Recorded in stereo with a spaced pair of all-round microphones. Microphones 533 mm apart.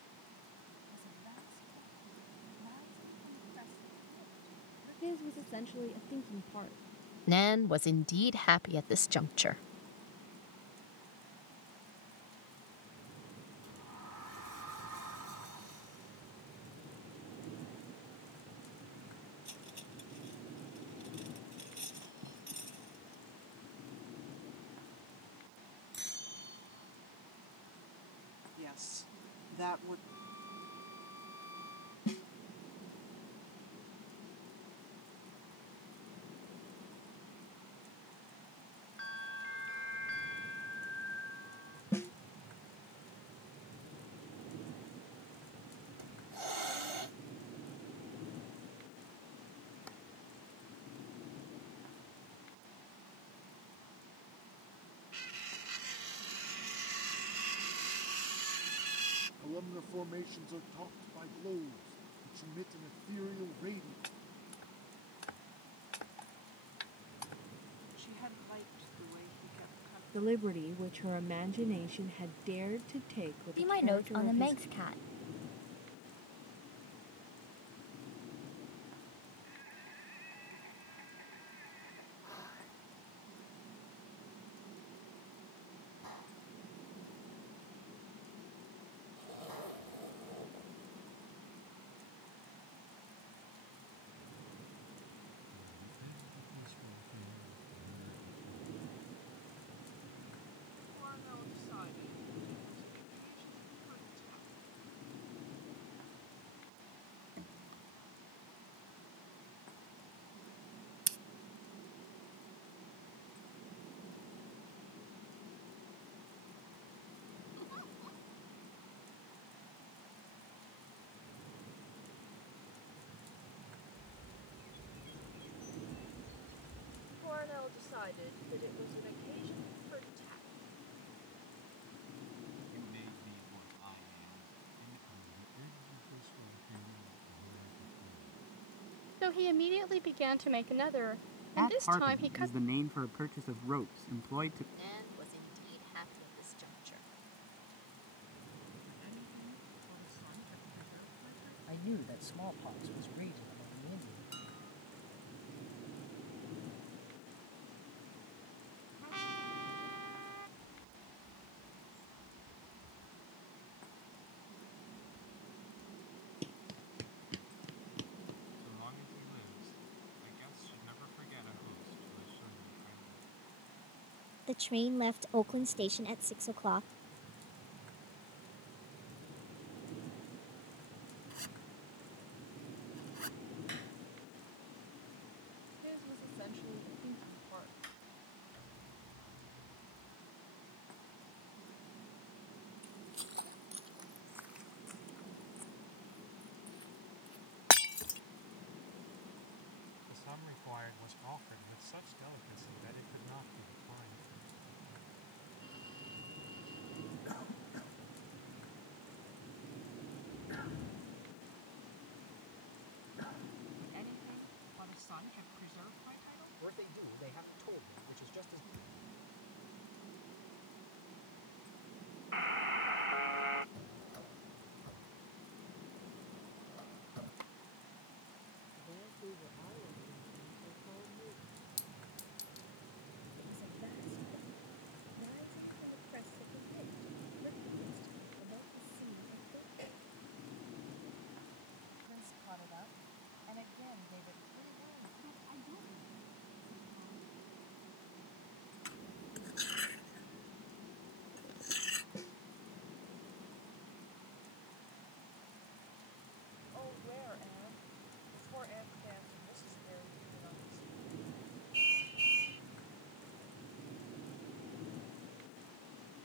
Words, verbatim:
His was essentially a thinking part. Nan was indeed happy at this juncture. Yes, that would... Columnar formations are topped by globes, which emit an ethereal radiance. She had liked the way he kept coming. The liberty which her imagination had dared to take with the my notes on the Manx cat. Decided that it was an occasion for tact. You may be what I am. So he immediately began to make another, and this time he cut... is the name for a purchase of ropes employed to... Nan was indeed happy at this juncture. I knew that smallpox was raging among the Indians. The train left Oakland Station at six o'clock. His was essentially a thinking part. The sum required was offered with such delicacy that it could not be declined. Son have preserved my title? Or if they do, they haven't told me, which is just as good. Prince caught it up, and again gave it three words. I don't know. Oh, where, Anne? Before Anne could answer, Missus Barry threw it on his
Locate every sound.
0.8 s a woman speaking: 50° right (ahead or behind)
5.0 s a woman speaking: 15° left (ahead or behind)
7.3 s a woman speaking: 65° left (ahead or behind)
13.6 s a sliding door: 35° right (ahead or behind)
19.4 s cutlery clinking: 45° right (ahead or behind)
25.9 s a bell: 20° right (ahead or behind)
28.6 s a woman speaking: 40° right (ahead or behind)
30.1 s a violin: 30° left (ahead or behind)
32.1 s a snare drum: 35° left (ahead or behind)
39.0 s a bell: 20° right (ahead or behind)
41.9 s a snare drum: 5° left (ahead or behind)
46.0 s a hiss: 60° right (ahead or behind)
49.9 s tapping: centre (ahead or behind)
55.1 s cutlery clinking: 70° right (ahead or behind)
59.4 s a man speaking: 10° right (ahead or behind)
64.0 s chopping: 55° left (ahead or behind)
67.9 s a woman speaking: 35° right (ahead or behind)
70.1 s a woman speaking: 15° right (ahead or behind)
73.6 s a woman speaking: 60° left (ahead or behind)
79.5 s singing: 40° right (ahead or behind)
82.2 s whispering: 5° left (ahead or behind)
86.0 s a gunshot: 40° right (ahead or behind)
89.2 s a zipper: 85° right
95.5 s a man speaking: 45° right (ahead or behind)
100.9 s a woman speaking: 75° right (ahead or behind)
107.4 s dripping: 20° right (ahead or behind)
111.1 s scissors: 45° right (ahead or behind)
117.6 s a giggle: 40° left (ahead or behind)
124.0 s a bird: 5° right (ahead or behind)
127.2 s a woman speaking: 70° left (ahead or behind)
132.7 s a man speaking: 35° right (ahead or behind)
135.1 s a man speaking: 40° right (ahead or behind)
139.2 s a woman speaking: 75° right (ahead or behind)
141.6 s a man speaking: 5° right (ahead or behind)
144.7 s a woman speaking: 65° right (ahead or behind)
148.9 s a woman speaking: 45° right (ahead or behind)
151.7 s a man speaking: 50° left (ahead or behind)
154.3 s dishes clattering: 55° left (ahead or behind)
159.0 s a trumpet: 35° right (ahead or behind)
160.6 s a bird: 85° right
166.4 s running footsteps: 10° right (ahead or behind); by 168.4 s 25° right (ahead or behind)
168.6 s a man speaking: 70° right (ahead or behind)
174.5 s a woman speaking: 10° right (ahead or behind)
181.3 s a zipper: 40° right (ahead or behind)
183.7 s a clap: 40° right (ahead or behind)
185.8 s a woman speaking: 70° right (ahead or behind)
187.8 s a sliding door: 80° right
192.8 s footsteps: 30° right (ahead or behind); by 197.5 s 10° left (ahead or behind)
197.7 s breaking glass: 50° left (ahead or behind)
200.1 s a man speaking: 50° right (ahead or behind)
205.6 s a phone ringing: 10° left (ahead or behind)
207.2 s a cough: 50° left (ahead or behind)
213.8 s a woman speaking: 85° right
216.6 s a man speaking: 70° left (ahead or behind)
218.7 s a thud: 85° right
222.3 s a buzzer: 65° right (ahead or behind)
223.8 s a drawer: 75° right (ahead or behind)
227.4 s tapping: 35° right (ahead or behind)
228.8 s a woman speaking: 10° left (ahead or behind)
231.8 s a clink: 60° left (ahead or behind)
233.4 s a woman speaking: 80° right
239.7 s a pop: 65° right (ahead or behind)
241.9 s a woman speaking: 60° right (ahead or behind)
245.2 s a woman speaking: 10° right (ahead or behind)
248.8 s cutlery clinking: 25° left (ahead or behind)
252.2 s a snare drum: 5° left (ahead or behind)
256.7 s a woman speaking: 65° right (ahead or behind)
261.7 s a car horn: 55° right (ahead or behind)